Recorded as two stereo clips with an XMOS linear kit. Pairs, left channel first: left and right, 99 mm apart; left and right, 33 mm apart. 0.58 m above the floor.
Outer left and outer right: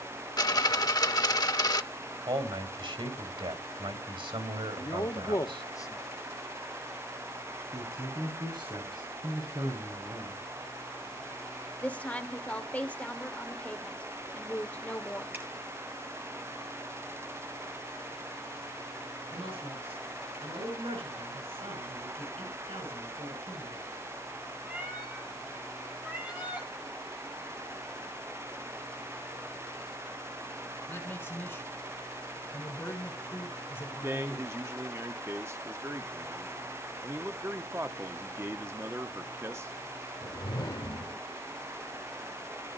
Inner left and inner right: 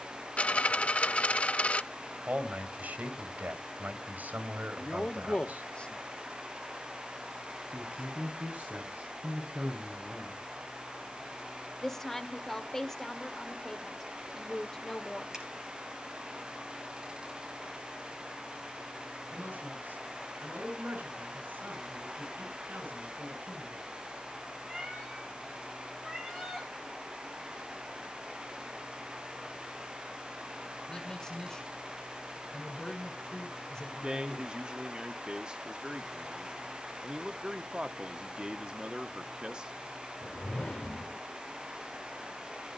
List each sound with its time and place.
0.4 s a dropped coin: 45° left (ahead or behind), 0.7 m
2.3 s a man speaking: 60° right (ahead or behind), 3 m
4.8 s a man speaking: 35° left (ahead or behind), 1.0 m
7.7 s a man speaking: 50° right (ahead or behind), 3.5 m
11.8 s a woman speaking: 15° left (ahead or behind), 1.8 m
15.3 s a finger snap: 20° right (ahead or behind), 9 m
19.3 s a man speaking: 80° right, 7.5 m
24.6 s a cat meowing: 15° right (ahead or behind), 6.5 m
30.9 s a man speaking: 15° left (ahead or behind), 7 m
33.9 s a man speaking: 30° right (ahead or behind), 1.1 m
40.2 s a whoosh: 45° left (ahead or behind), 0.8 m